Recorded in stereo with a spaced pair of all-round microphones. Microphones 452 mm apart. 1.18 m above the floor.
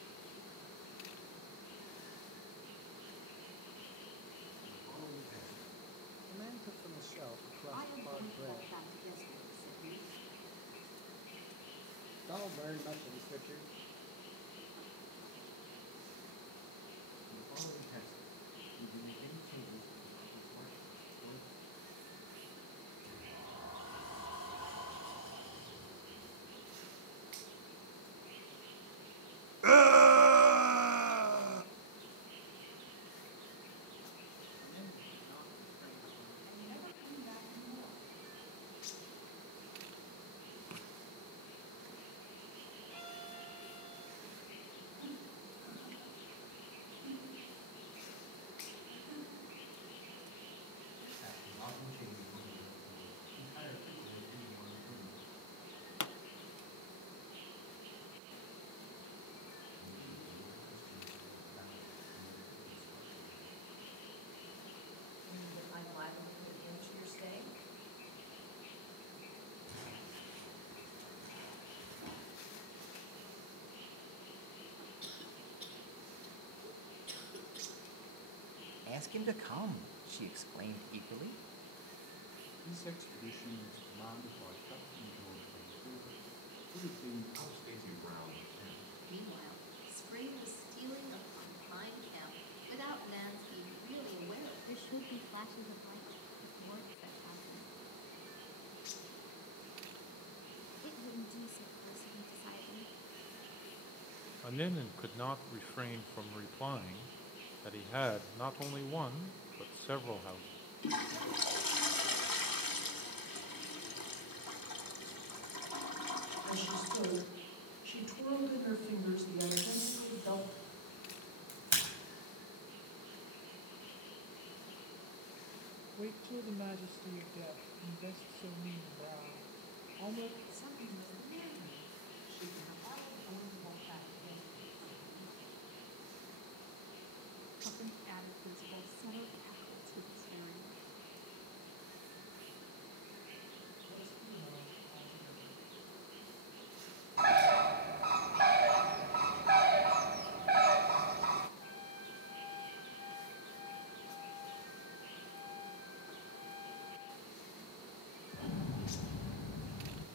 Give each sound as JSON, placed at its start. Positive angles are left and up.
{"t": 4.7, "sound": "a man speaking", "side_deg": -50, "distance_m": 7.0}
{"t": 6.3, "sound": "a man speaking", "side_deg": -10, "distance_m": 0.9}
{"t": 7.7, "sound": "a woman speaking", "side_deg": -40, "distance_m": 2.0}
{"t": 12.3, "sound": "a man speaking", "side_deg": -10, "distance_m": 1.2}
{"t": 17.3, "sound": "a man speaking", "side_deg": 55, "distance_m": 1.3}
{"t": 23.0, "sound": "a sliding door", "side_deg": 40, "distance_m": 5.0}
{"t": 29.6, "sound": "a shout", "side_deg": -40, "distance_m": 0.5}
{"t": 34.6, "sound": "a man speaking", "side_deg": 65, "distance_m": 2.5}
{"t": 36.5, "sound": "a woman speaking", "side_deg": -60, "distance_m": 3.5}
{"t": 40.7, "sound": "writing", "side_deg": -35, "distance_m": 1.0}
{"t": 42.9, "sound": "a violin", "side_deg": -60, "distance_m": 5.0}
{"t": 45.0, "sound": "laughter", "side_deg": -75, "distance_m": 7.5}
{"t": 51.2, "sound": "a man speaking", "side_deg": -60, "distance_m": 8.5}
{"t": 56.0, "sound": "a pop", "side_deg": 45, "distance_m": 0.6}
{"t": 59.8, "sound": "a man speaking", "side_deg": -80, "distance_m": 7.5}
{"t": 65.3, "sound": "a man speaking", "side_deg": -85, "distance_m": 5.0}
{"t": 69.7, "sound": "crumpling", "side_deg": -80, "distance_m": 7.0}
{"t": 75.0, "sound": "a cough", "side_deg": -30, "distance_m": 3.0}
{"t": 78.9, "sound": "a man speaking", "side_deg": -70, "distance_m": 0.8}
{"t": 82.6, "sound": "a man speaking", "side_deg": 5, "distance_m": 2.0}
{"t": 87.4, "sound": "a man speaking", "side_deg": -30, "distance_m": 4.5}
{"t": 89.1, "sound": "a woman speaking", "side_deg": -50, "distance_m": 3.0}
{"t": 94.7, "sound": "a woman speaking", "side_deg": 45, "distance_m": 1.5}
{"t": 100.8, "sound": "a woman speaking", "side_deg": 30, "distance_m": 1.6}
{"t": 104.4, "sound": "a man speaking", "side_deg": 5, "distance_m": 0.7}
{"t": 110.8, "sound": "a toilet flushing", "side_deg": 50, "distance_m": 1.0}
{"t": 116.4, "sound": "a woman speaking", "side_deg": -65, "distance_m": 6.0}
{"t": 119.4, "sound": "tape being pulled", "side_deg": -85, "distance_m": 6.5}
{"t": 126.0, "sound": "a woman speaking", "side_deg": -15, "distance_m": 1.5}
{"t": 130.4, "sound": "a woman speaking", "side_deg": -45, "distance_m": 2.5}
{"t": 132.8, "sound": "a woman speaking", "side_deg": -65, "distance_m": 8.0}
{"t": 137.6, "sound": "a woman speaking", "side_deg": -45, "distance_m": 0.8}
{"t": 143.9, "sound": "a man speaking", "side_deg": -80, "distance_m": 7.5}
{"t": 147.2, "sound": "a bird", "side_deg": -25, "distance_m": 0.5}
{"t": 151.6, "sound": "a trumpet", "side_deg": -50, "distance_m": 2.5}
{"t": 158.3, "sound": "an explosion", "side_deg": 70, "distance_m": 1.0}